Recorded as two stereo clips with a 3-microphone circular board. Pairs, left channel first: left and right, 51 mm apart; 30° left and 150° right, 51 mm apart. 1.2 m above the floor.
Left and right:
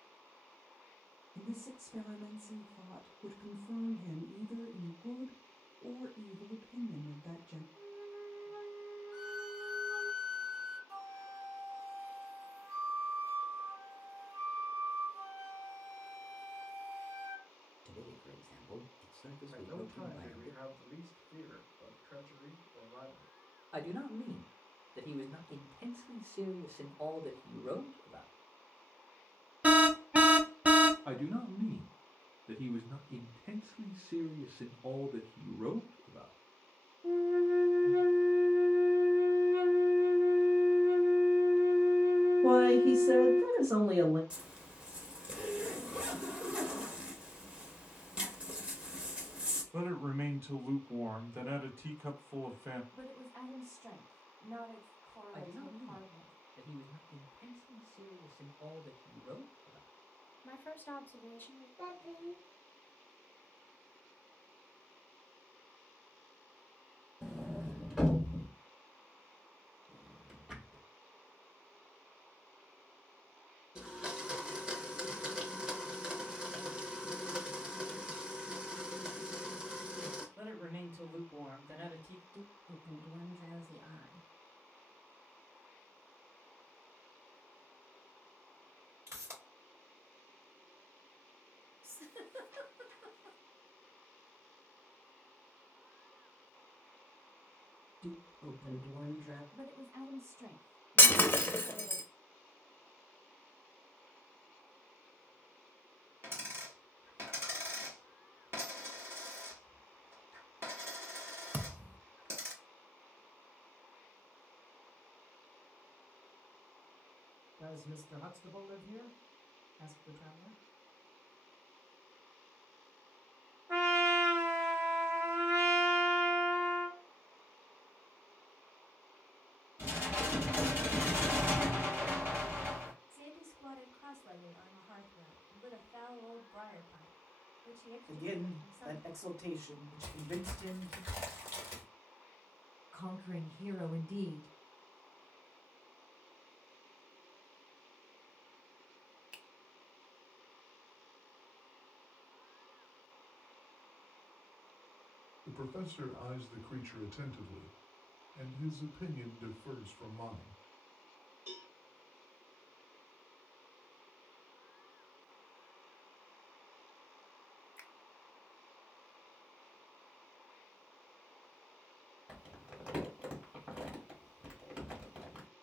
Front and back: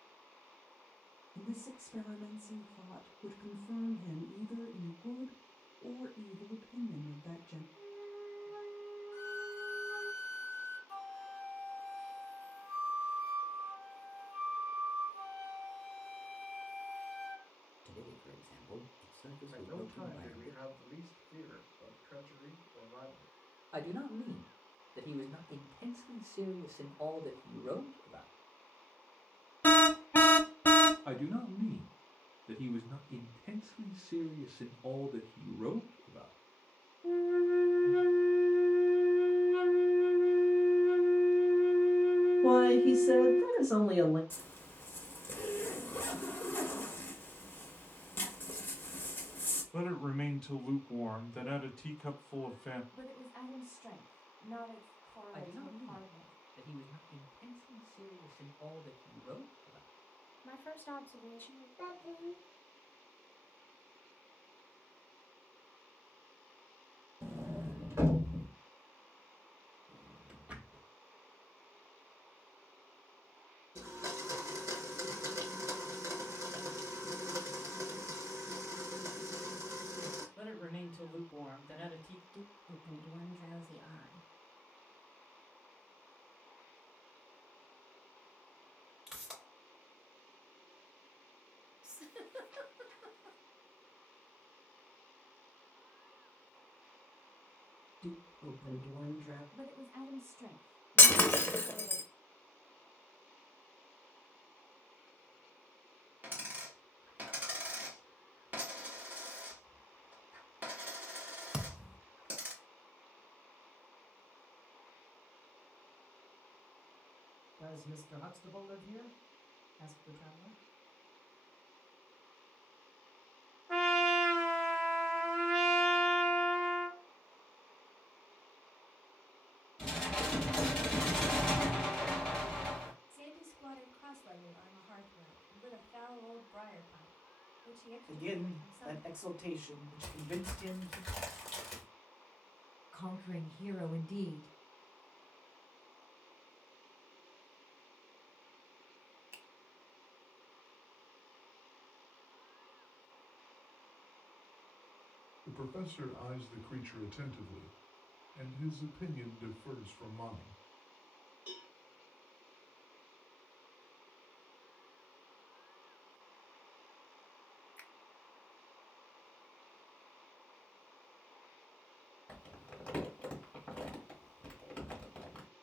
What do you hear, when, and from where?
1.4 s a woman speaking: 45° right, 0.9 m
7.7 s a flute: 90° right, 2.5 m
9.1 s a violin: 10° right, 0.6 m
10.9 s a flute: 65° right, 2.5 m
17.9 s a man speaking: 35° left, 0.6 m
19.5 s a man speaking: 80° right, 2.5 m
23.7 s a man speaking: 130° right, 1.2 m
29.6 s an alarm: 25° right, 0.5 m
31.1 s a man speaking: 90° right, 0.6 m
37.0 s a flute: 55° right, 0.7 m
42.4 s a woman speaking: 55° right, 0.8 m
44.3 s a zipper: 20° right, 0.8 m
49.7 s a man speaking: 50° right, 1.0 m
52.9 s a woman speaking: 75° right, 2 m
55.3 s a man speaking: 60° right, 2.5 m
60.4 s a woman speaking: 55° left, 0.7 m
61.8 s a child speaking: 80° right, 2.5 m
67.2 s a sliding door: 175° right, 1.3 m
69.9 s a drawer: 155° right, 0.8 m
73.8 s a blender: 165° right, 0.8 m
80.4 s a man speaking: 45° right, 2 m
82.3 s a woman speaking: 55° right, 1.3 m
89.1 s a pop: 65° right, 2.5 m
91.8 s a giggle: 90° right, 0.8 m
98.0 s a woman speaking: 45° right, 2.5 m
99.5 s a woman speaking: 120° right, 0.9 m
101.0 s breaking glass: 60° left, 0.7 m
106.2 s a dropped coin: 110° right, 1.1 m
111.5 s a thud: 90° right, 0.5 m
117.6 s a woman speaking: 60° right, 2.5 m
123.7 s a trumpet: 65° right, 1.4 m
129.8 s dishes clattering: 55° right, 2.5 m
133.1 s a woman speaking: 60° right, 2.5 m
138.1 s a man speaking: 80° right, 2.0 m
140.0 s a crack: 60° right, 1.6 m
142.9 s a woman speaking: 55° right, 1.3 m
149.3 s a finger snap: 155° right, 0.6 m
155.4 s a man speaking: 80° right, 2.5 m
161.5 s a cowbell: 105° right, 1.6 m
167.8 s a finger snap: 70° left, 0.5 m
172.3 s crumpling: 35° right, 1.4 m